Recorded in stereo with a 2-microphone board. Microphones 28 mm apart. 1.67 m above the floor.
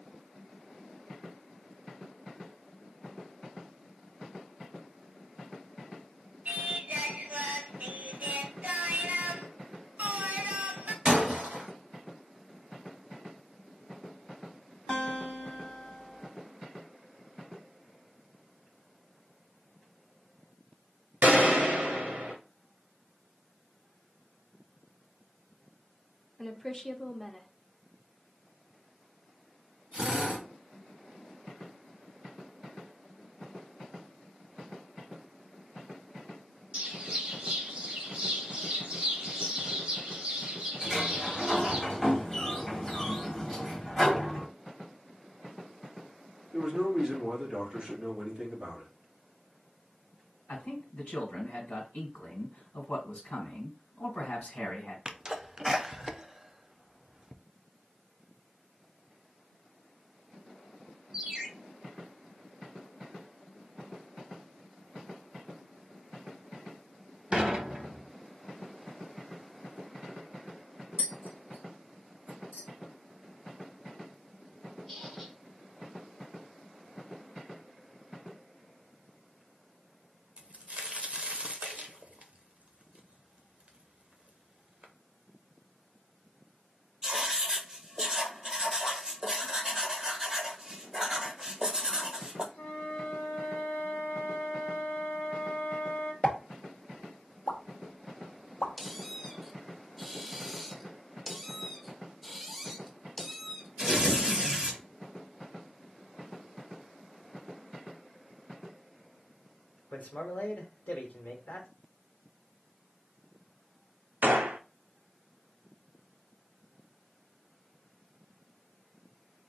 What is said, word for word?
An appreciable manner. There was no reason why the doctor should know anything about it. I think the children had got inkling of what was coming, or perhaps Harry had... Quince marmalade? Debbie can make that.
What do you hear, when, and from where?
6.5 s singing: 60° right (ahead or behind), 0.6 m
11.1 s breaking glass: 50° right (ahead or behind), 3 m
14.9 s a guitar: 20° left (ahead or behind), 1.6 m
21.2 s a gunshot: 80° right, 1.1 m
26.4 s a woman speaking: 20° left (ahead or behind), 0.8 m
29.9 s a drill: 25° right (ahead or behind), 2.5 m
36.7 s a bird: 40° right (ahead or behind), 1.1 m
40.8 s a sliding door: 15° left (ahead or behind), 1.7 m
46.5 s a man speaking: 35° right (ahead or behind), 2 m
50.5 s a man speaking: 60° left (ahead or behind), 1.6 m
55.0 s a sneeze: 20° right (ahead or behind), 0.5 m
61.1 s a ringtone: 30° right (ahead or behind), 2.5 m
67.3 s dishes clattering: 35° right (ahead or behind), 0.9 m
71.0 s tapping: 65° right (ahead or behind), 2 m
74.9 s a squeak: centre (ahead or behind), 1.8 m
80.4 s a crack: 45° right (ahead or behind), 0.7 m
87.0 s writing: 25° right (ahead or behind), 0.8 m
92.5 s a flute: 65° left (ahead or behind), 1.5 m
96.2 s a pop: 40° left (ahead or behind), 0.9 m
98.8 s a squeak: 5° left (ahead or behind), 0.7 m
103.8 s tearing paper: 25° right (ahead or behind), 2.0 m
109.9 s a man speaking: 65° left (ahead or behind), 1.4 m
114.2 s a gunshot: 75° right (ahead or behind), 0.5 m